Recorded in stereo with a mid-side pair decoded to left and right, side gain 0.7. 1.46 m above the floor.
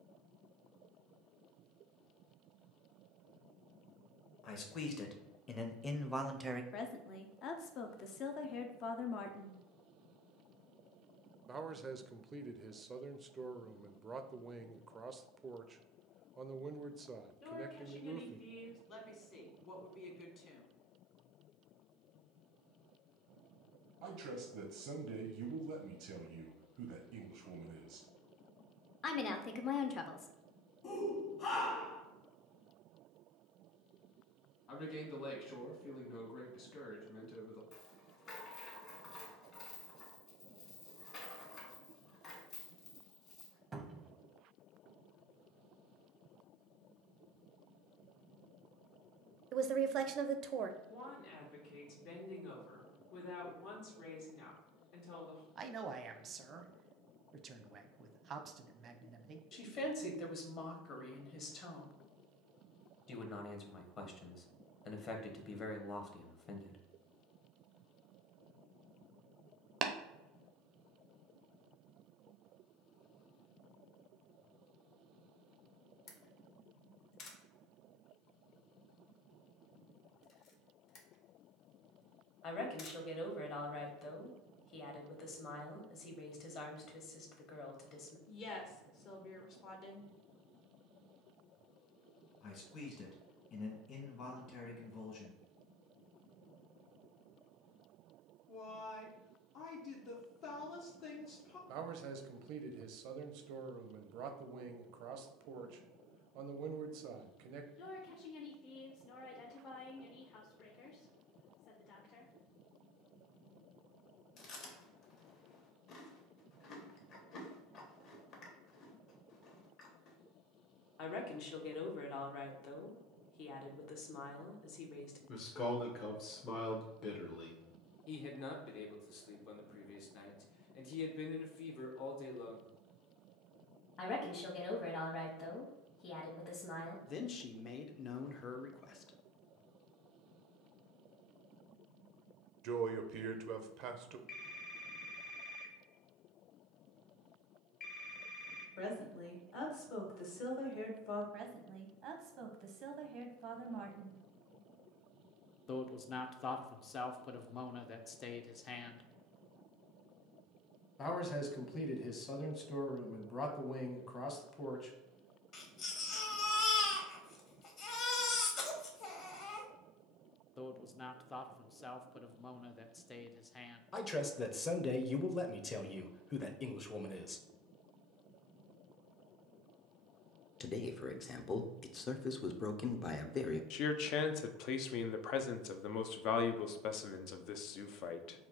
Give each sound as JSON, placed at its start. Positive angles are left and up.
{"t": 4.4, "sound": "a man speaking", "azimuth_deg": 50, "distance_m": 1.2}
{"t": 6.7, "sound": "a woman speaking", "azimuth_deg": 50, "distance_m": 0.6}
{"t": 11.5, "sound": "a man speaking", "azimuth_deg": -20, "distance_m": 0.5}
{"t": 17.4, "sound": "a woman speaking", "azimuth_deg": 55, "distance_m": 1.2}
{"t": 18.9, "sound": "a woman speaking", "azimuth_deg": 45, "distance_m": 1.5}
{"t": 24.0, "sound": "a man speaking", "azimuth_deg": -70, "distance_m": 0.8}
{"t": 29.0, "sound": "a woman speaking", "azimuth_deg": 40, "distance_m": 0.7}
{"t": 30.8, "sound": "a shout", "azimuth_deg": 45, "distance_m": 1.4}
{"t": 34.7, "sound": "a man speaking", "azimuth_deg": 50, "distance_m": 1.8}
{"t": 37.7, "sound": "a rattle", "azimuth_deg": 40, "distance_m": 1.4}
{"t": 43.7, "sound": "a cupboard door", "azimuth_deg": -20, "distance_m": 0.7}
{"t": 49.5, "sound": "a woman speaking", "azimuth_deg": -50, "distance_m": 0.6}
{"t": 50.9, "sound": "a woman speaking", "azimuth_deg": 65, "distance_m": 1.3}
{"t": 55.5, "sound": "a man speaking", "azimuth_deg": -35, "distance_m": 0.7}
{"t": 59.5, "sound": "a woman speaking", "azimuth_deg": 50, "distance_m": 1.4}
{"t": 63.1, "sound": "a man speaking", "azimuth_deg": 40, "distance_m": 1.0}
{"t": 69.8, "sound": "tapping", "azimuth_deg": -45, "distance_m": 0.6}
{"t": 76.1, "sound": "a camera shutter", "azimuth_deg": 55, "distance_m": 1.1}
{"t": 82.4, "sound": "a woman speaking", "azimuth_deg": 50, "distance_m": 1.4}
{"t": 88.3, "sound": "a woman speaking", "azimuth_deg": 60, "distance_m": 1.2}
{"t": 92.4, "sound": "a man speaking", "azimuth_deg": 50, "distance_m": 1.8}
{"t": 98.5, "sound": "a woman speaking", "azimuth_deg": 60, "distance_m": 0.9}
{"t": 101.7, "sound": "a man speaking", "azimuth_deg": -65, "distance_m": 0.7}
{"t": 107.8, "sound": "a woman speaking", "azimuth_deg": 50, "distance_m": 1.0}
{"t": 114.4, "sound": "chewing", "azimuth_deg": 55, "distance_m": 1.3}
{"t": 121.0, "sound": "a woman speaking", "azimuth_deg": 65, "distance_m": 1.1}
{"t": 125.3, "sound": "a man speaking", "azimuth_deg": 50, "distance_m": 0.9}
{"t": 128.1, "sound": "a man speaking", "azimuth_deg": 60, "distance_m": 1.0}
{"t": 134.0, "sound": "a woman speaking", "azimuth_deg": 45, "distance_m": 1.3}
{"t": 137.1, "sound": "a man speaking", "azimuth_deg": 45, "distance_m": 0.7}
{"t": 142.6, "sound": "a man speaking", "azimuth_deg": -60, "distance_m": 0.6}
{"t": 144.3, "sound": "a phone ringing", "azimuth_deg": 55, "distance_m": 1.4}
{"t": 148.8, "sound": "a woman speaking", "azimuth_deg": 65, "distance_m": 1.6}
{"t": 151.3, "sound": "a woman speaking", "azimuth_deg": -55, "distance_m": 0.7}
{"t": 155.7, "sound": "a man speaking", "azimuth_deg": 40, "distance_m": 0.7}
{"t": 161.0, "sound": "a man speaking", "azimuth_deg": 35, "distance_m": 1.2}
{"t": 165.5, "sound": "a baby crying", "azimuth_deg": 50, "distance_m": 1.3}
{"t": 170.6, "sound": "a man speaking", "azimuth_deg": 20, "distance_m": 0.5}
{"t": 173.9, "sound": "a man speaking", "azimuth_deg": 25, "distance_m": 0.7}
{"t": 180.6, "sound": "a man speaking", "azimuth_deg": 35, "distance_m": 0.6}
{"t": 183.7, "sound": "a man speaking", "azimuth_deg": 60, "distance_m": 0.5}